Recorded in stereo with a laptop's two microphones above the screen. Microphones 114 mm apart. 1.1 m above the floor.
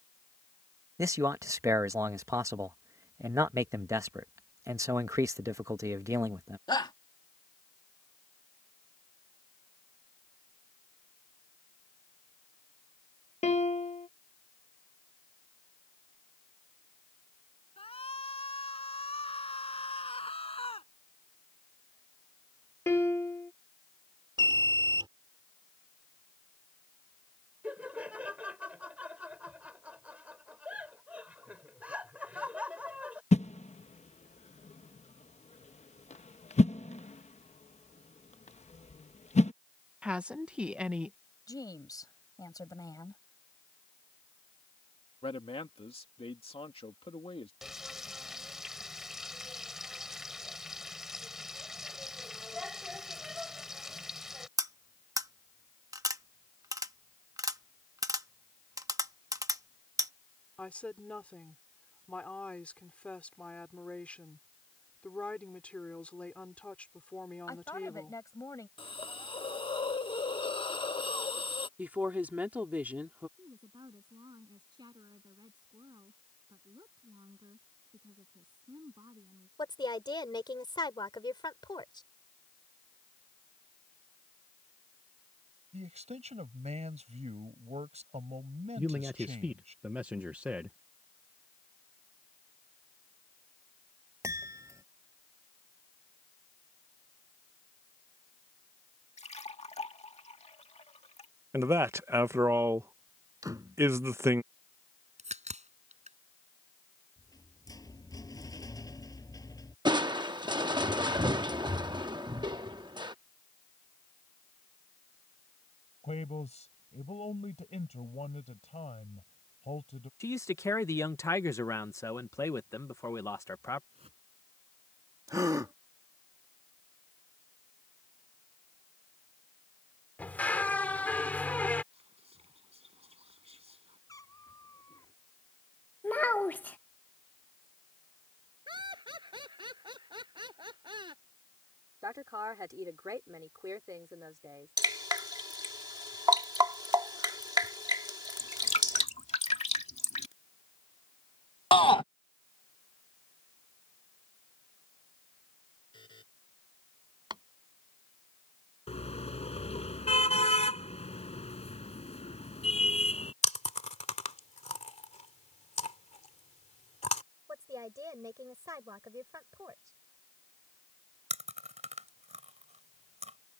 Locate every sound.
1.0 s a man speaking: 25° right (ahead or behind)
6.7 s a shout: 40° left (ahead or behind)
13.4 s a piano: 75° left (ahead or behind)
17.8 s a shout: 55° left (ahead or behind)
22.9 s a piano: 25° left (ahead or behind)
24.4 s an alarm: 40° right (ahead or behind)
27.6 s laughter: 10° right (ahead or behind)
33.3 s a whoosh: 80° left
40.0 s a woman speaking: 10° right (ahead or behind)
41.5 s a woman speaking: 30° left (ahead or behind)
45.2 s a man speaking: 55° left (ahead or behind)
47.6 s frying: 5° right (ahead or behind)
54.6 s cutlery clinking: 30° right (ahead or behind)
60.6 s a woman speaking: 10° left (ahead or behind)
67.5 s a woman speaking: 30° left (ahead or behind)
68.8 s a hiss: 50° left (ahead or behind)
71.8 s a woman speaking: 15° right (ahead or behind)
73.4 s a woman speaking: 40° right (ahead or behind)
79.6 s a woman speaking: 40° left (ahead or behind)
85.7 s a man speaking: 80° right
88.8 s a man speaking: 15° right (ahead or behind)
94.2 s a chime: 25° right (ahead or behind)
99.2 s a splash: 75° left (ahead or behind)
101.5 s a man speaking: 25° right (ahead or behind)
103.4 s a door slam: 30° right (ahead or behind)
105.2 s a crack: 90° right
107.2 s a rattle: 35° left (ahead or behind)
109.8 s crushing: 40° right (ahead or behind)
116.0 s a man speaking: 80° left
120.2 s a man speaking: 25° left (ahead or behind)
123.9 s a whoosh: 65° right (ahead or behind)
125.3 s a gasp: 30° right (ahead or behind)
130.2 s a squeak: 15° left (ahead or behind)
131.9 s whispering: 65° right (ahead or behind)
134.1 s a cat meowing: 30° left (ahead or behind)
136.0 s a child speaking: 15° left (ahead or behind)
138.7 s laughter: 45° right (ahead or behind)
142.0 s a woman speaking: 30° right (ahead or behind)
144.8 s dripping: 35° right (ahead or behind)
148.4 s dripping: 75° left (ahead or behind)
151.7 s a shout: 50° left (ahead or behind)
155.9 s a buzzer: 45° left (ahead or behind)
157.3 s a clap: 40° right (ahead or behind)
158.9 s a car horn: 65° left (ahead or behind)
163.4 s chewing: 85° left
167.5 s a woman speaking: 30° right (ahead or behind)
171.3 s chewing: 80° right